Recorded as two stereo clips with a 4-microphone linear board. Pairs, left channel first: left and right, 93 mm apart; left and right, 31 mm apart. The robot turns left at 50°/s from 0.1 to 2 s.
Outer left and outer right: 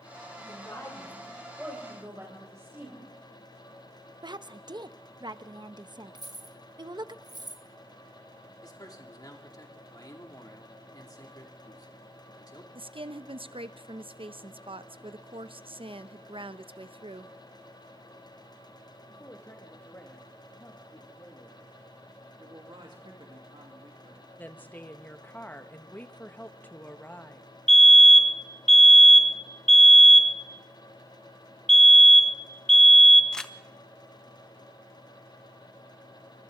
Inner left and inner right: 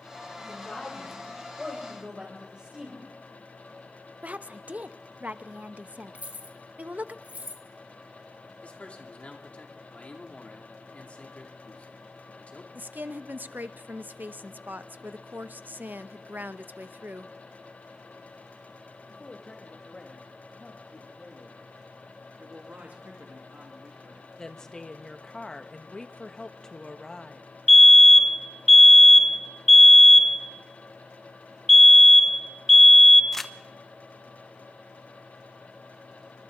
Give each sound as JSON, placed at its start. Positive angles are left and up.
{"t": 0.4, "sound": "a woman speaking", "azimuth_deg": 50, "distance_m": 4.5}
{"t": 4.2, "sound": "a woman speaking", "side_deg": -50, "distance_m": 0.7}
{"t": 6.2, "sound": "keys jangling", "side_deg": -45, "distance_m": 1.0}
{"t": 8.6, "sound": "a man speaking", "side_deg": 45, "distance_m": 2.5}
{"t": 12.8, "sound": "a woman speaking", "side_deg": -75, "distance_m": 0.7}
{"t": 19.1, "sound": "a man speaking", "side_deg": 35, "distance_m": 2.0}
{"t": 22.4, "sound": "a man speaking", "side_deg": -60, "distance_m": 2.5}
{"t": 24.4, "sound": "a woman speaking", "side_deg": 20, "distance_m": 1.2}
{"t": 27.7, "sound": "a fire alarm", "side_deg": 5, "distance_m": 1.3}
{"t": 33.3, "sound": "crumpling", "side_deg": 10, "distance_m": 0.9}